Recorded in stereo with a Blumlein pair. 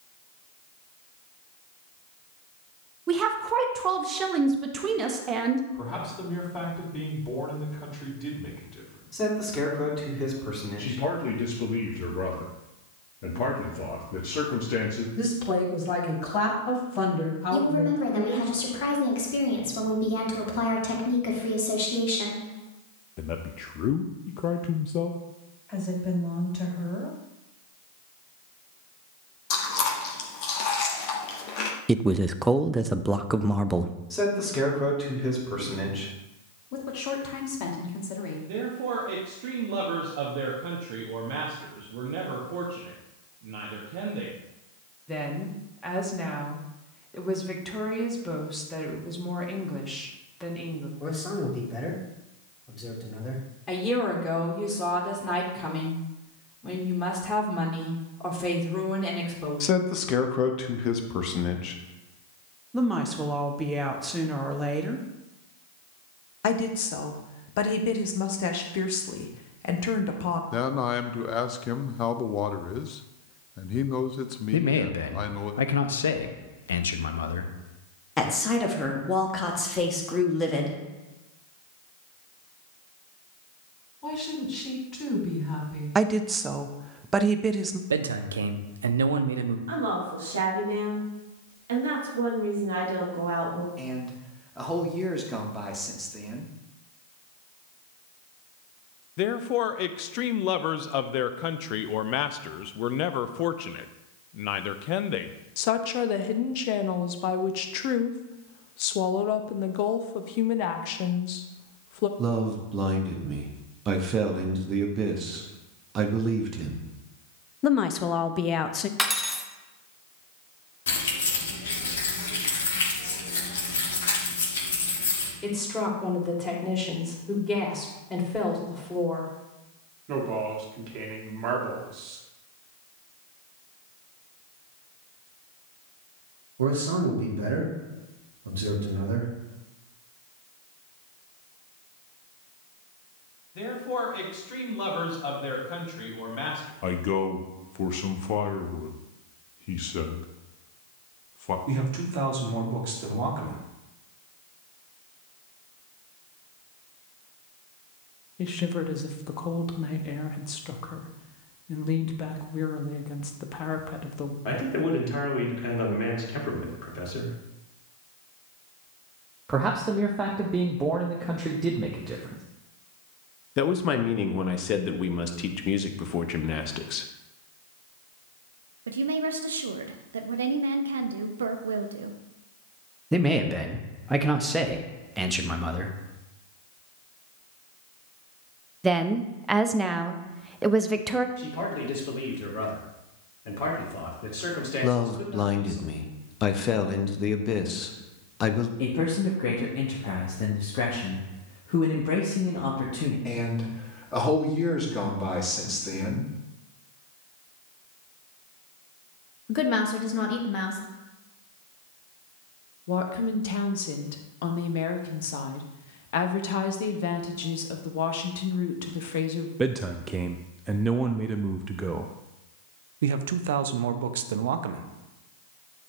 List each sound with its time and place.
3.1 s a woman speaking: 25° right, 0.9 m
5.7 s a man speaking: 30° left, 3 m
9.1 s a man speaking: 20° left, 3 m
10.8 s a man speaking: 50° left, 1.5 m
15.2 s a woman speaking: 45° left, 3 m
17.5 s a woman speaking: 55° left, 2.0 m
23.2 s a man speaking: 40° left, 0.6 m
25.7 s a woman speaking: 25° left, 3 m
29.5 s chewing: 40° left, 1.5 m
31.9 s a man speaking: 10° right, 0.5 m
34.1 s a man speaking: 5° left, 2.5 m
36.7 s a woman speaking: 45° left, 1.7 m
38.5 s a man speaking: 50° right, 1.2 m
45.1 s a woman speaking: 5° left, 1.6 m
51.0 s a man speaking: 10° left, 2.5 m
53.7 s a woman speaking: 15° left, 2.5 m
59.6 s a man speaking: 35° left, 1.0 m
62.7 s a woman speaking: 5° right, 1.2 m
66.4 s a woman speaking: 50° left, 1.0 m
70.5 s a man speaking: 35° left, 0.7 m
74.5 s a man speaking: 65° left, 0.7 m
78.2 s a woman speaking: 20° left, 1.7 m
84.0 s a woman speaking: 25° left, 3.5 m
86.0 s a woman speaking: 15° right, 0.7 m
87.9 s a man speaking: 70° right, 0.6 m
89.7 s a woman speaking: 65° right, 1.9 m
93.8 s a man speaking: straight ahead, 1.7 m
99.2 s a man speaking: 45° left, 0.5 m
105.6 s a woman speaking: 45° left, 0.8 m
112.2 s a man speaking: 30° right, 1.0 m
117.6 s a woman speaking: 30° left, 0.7 m
119.0 s cutlery clinking: straight ahead, 0.7 m
120.9 s keys jangling: 65° left, 1.5 m
125.4 s a woman speaking: 15° left, 2.5 m
130.1 s a man speaking: 40° right, 1.8 m
136.6 s a man speaking: 70° right, 1.6 m
143.6 s a man speaking: 45° left, 3 m
146.8 s a man speaking: 50° left, 1.0 m
151.7 s a man speaking: 55° right, 2.0 m
158.4 s a woman speaking: 35° left, 1.1 m
164.4 s a man speaking: 40° left, 2.5 m
169.5 s a man speaking: 20° right, 1.0 m
173.6 s a man speaking: 35° left, 0.9 m
178.9 s a woman speaking: 70° right, 0.6 m
183.1 s a man speaking: 5° right, 1.1 m
188.8 s a woman speaking: 10° right, 0.7 m
191.4 s a man speaking: 50° left, 2.5 m
194.8 s a man speaking: 30° left, 0.9 m
198.8 s a man speaking: 50° left, 1.2 m
203.2 s a man speaking: 20° left, 2.5 m
209.5 s a woman speaking: 40° left, 1.3 m
212.9 s a woman speaking: 55° left, 1.0 m
219.6 s a man speaking: 15° right, 0.5 m
223.0 s a man speaking: 60° right, 0.6 m